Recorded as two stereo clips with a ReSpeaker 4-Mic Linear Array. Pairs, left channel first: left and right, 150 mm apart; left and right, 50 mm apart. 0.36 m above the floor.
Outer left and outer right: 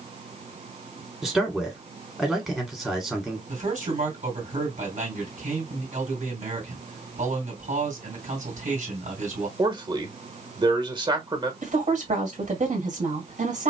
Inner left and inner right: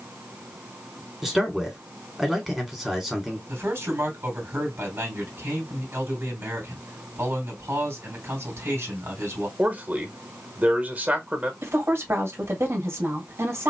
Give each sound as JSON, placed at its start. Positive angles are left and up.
{"t": 1.2, "sound": "a man speaking", "side_deg": 0, "distance_m": 1.5}
{"t": 3.5, "sound": "a man speaking", "side_deg": -55, "distance_m": 3.0}
{"t": 9.6, "sound": "a man speaking", "side_deg": -30, "distance_m": 1.2}
{"t": 11.6, "sound": "a woman speaking", "side_deg": -55, "distance_m": 2.0}